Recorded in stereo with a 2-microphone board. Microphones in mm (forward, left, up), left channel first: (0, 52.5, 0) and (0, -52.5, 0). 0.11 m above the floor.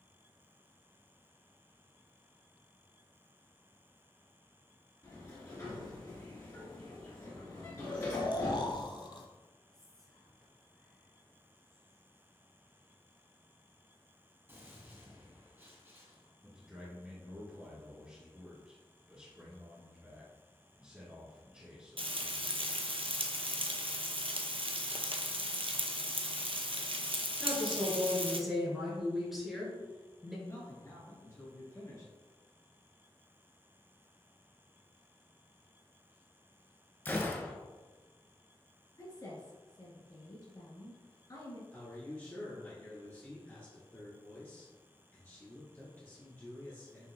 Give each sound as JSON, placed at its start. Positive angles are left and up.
{"t": 5.0, "sound": "a sliding door", "side_deg": 30, "distance_m": 1.7}
{"t": 7.8, "sound": "snoring", "side_deg": 45, "distance_m": 0.6}
{"t": 9.7, "sound": "whispering", "side_deg": 5, "distance_m": 1.5}
{"t": 14.5, "sound": "a gunshot", "side_deg": -20, "distance_m": 1.2}
{"t": 16.4, "sound": "a man speaking", "side_deg": -10, "distance_m": 1.5}
{"t": 22.0, "sound": "frying", "side_deg": -60, "distance_m": 0.5}
{"t": 27.4, "sound": "a woman speaking", "side_deg": 0, "distance_m": 1.4}
{"t": 30.4, "sound": "a man speaking", "side_deg": 30, "distance_m": 1.5}
{"t": 37.0, "sound": "a gunshot", "side_deg": 20, "distance_m": 0.5}
{"t": 39.0, "sound": "a woman speaking", "side_deg": 35, "distance_m": 1.3}
{"t": 41.7, "sound": "a man speaking", "side_deg": 25, "distance_m": 1.4}